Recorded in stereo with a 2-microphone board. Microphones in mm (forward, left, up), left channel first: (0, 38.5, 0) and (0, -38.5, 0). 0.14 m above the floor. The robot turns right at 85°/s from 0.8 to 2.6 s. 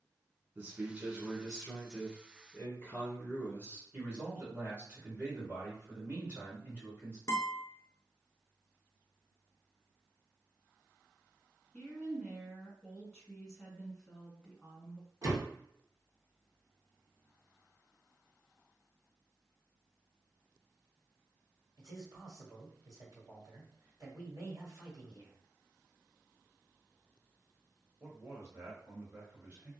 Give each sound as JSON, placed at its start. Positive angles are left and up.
{"t": 0.6, "sound": "a man speaking", "side_deg": -25, "distance_m": 1.3}
{"t": 3.9, "sound": "a man speaking", "side_deg": -30, "distance_m": 1.6}
{"t": 7.3, "sound": "a guitar", "side_deg": 50, "distance_m": 0.5}
{"t": 11.7, "sound": "a woman speaking", "side_deg": 10, "distance_m": 1.7}
{"t": 15.2, "sound": "a door slam", "side_deg": -45, "distance_m": 1.8}
{"t": 21.8, "sound": "a man speaking", "side_deg": -45, "distance_m": 1.6}
{"t": 28.0, "sound": "a man speaking", "side_deg": -30, "distance_m": 1.4}